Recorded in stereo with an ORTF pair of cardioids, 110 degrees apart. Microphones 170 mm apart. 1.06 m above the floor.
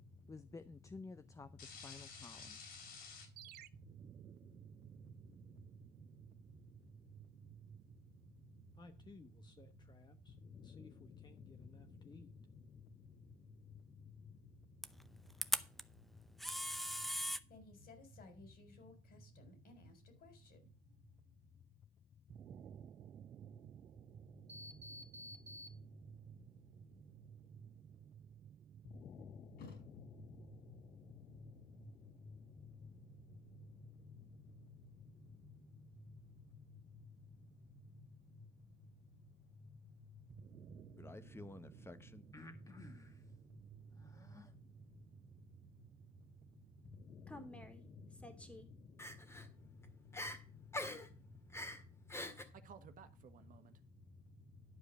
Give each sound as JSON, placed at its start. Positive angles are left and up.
{"t": 0.3, "sound": "a woman speaking", "azimuth_deg": 20, "distance_m": 0.5}
{"t": 1.6, "sound": "frying", "azimuth_deg": 70, "distance_m": 4.0}
{"t": 3.4, "sound": "a ringtone", "azimuth_deg": -65, "distance_m": 0.7}
{"t": 8.8, "sound": "a man speaking", "azimuth_deg": 25, "distance_m": 1.1}
{"t": 14.8, "sound": "a camera shutter", "azimuth_deg": 0, "distance_m": 0.6}
{"t": 17.5, "sound": "a woman speaking", "azimuth_deg": 65, "distance_m": 4.0}
{"t": 24.5, "sound": "an alarm clock", "azimuth_deg": -40, "distance_m": 1.2}
{"t": 29.6, "sound": "a thud", "azimuth_deg": 70, "distance_m": 5.0}
{"t": 41.0, "sound": "a man speaking", "azimuth_deg": 15, "distance_m": 1.1}
{"t": 42.3, "sound": "breathing", "azimuth_deg": 20, "distance_m": 1.8}
{"t": 47.3, "sound": "a woman speaking", "azimuth_deg": 5, "distance_m": 2.5}
{"t": 49.0, "sound": "crying", "azimuth_deg": 15, "distance_m": 2.0}
{"t": 52.5, "sound": "a man speaking", "azimuth_deg": -55, "distance_m": 1.3}